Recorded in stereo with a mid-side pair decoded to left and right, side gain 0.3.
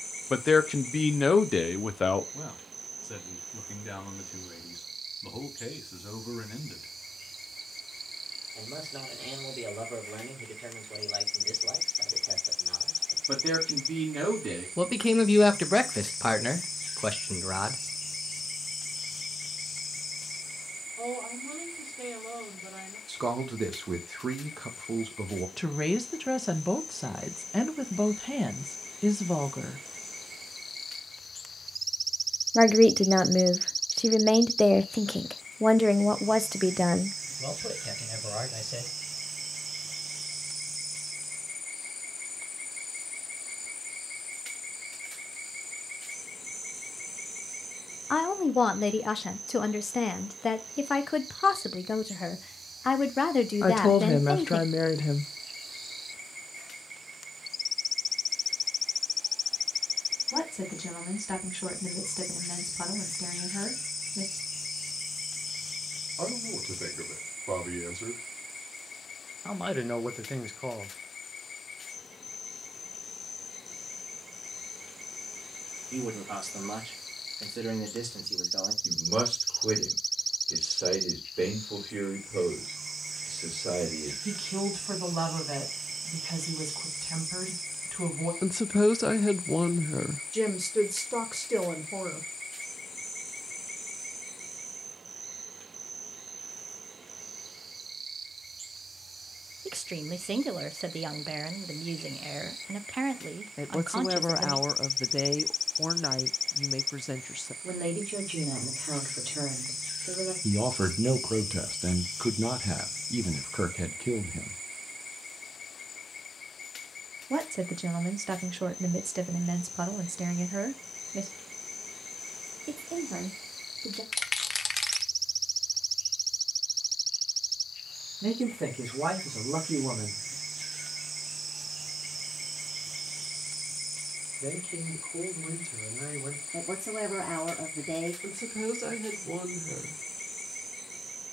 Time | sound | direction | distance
0.3 | a man speaking | 45° left | 0.6 m
2.3 | a man speaking | 10° left | 1.5 m
8.6 | a man speaking | 65° right | 2 m
13.3 | a man speaking | 65° right | 2.0 m
14.8 | a man speaking | 10° left | 0.9 m
21.0 | a woman speaking | 60° right | 2 m
23.1 | a man speaking | 50° right | 1.2 m
25.6 | a woman speaking | straight ahead | 0.8 m
32.5 | a woman speaking | 10° left | 0.5 m
37.4 | a man speaking | 30° left | 1.7 m
48.1 | a woman speaking | 40° left | 0.8 m
53.6 | a woman speaking | 50° left | 0.6 m
60.3 | a woman speaking | 35° left | 1.7 m
66.2 | a man speaking | 55° right | 1.8 m
69.5 | a man speaking | straight ahead | 0.8 m
75.9 | a man speaking | 70° right | 2 m
78.8 | a man speaking | 65° right | 2.5 m
84.2 | a woman speaking | 60° right | 2.5 m
88.4 | a woman speaking | 15° left | 0.5 m
90.3 | a woman speaking | 5° right | 1.4 m
99.7 | a woman speaking | 50° right | 0.6 m
103.6 | a woman speaking | 15° left | 0.5 m
107.6 | a woman speaking | 70° right | 2 m
110.4 | a man speaking | 25° right | 1.0 m
117.3 | a woman speaking | 60° right | 0.7 m
122.7 | a woman speaking | 70° right | 1.1 m
124.1 | a rattle | 35° left | 0.6 m
128.2 | a man speaking | 65° right | 1.9 m
134.4 | a man speaking | 65° right | 2 m
136.5 | a woman speaking | 25° right | 1.3 m
138.2 | a woman speaking | 55° right | 1.9 m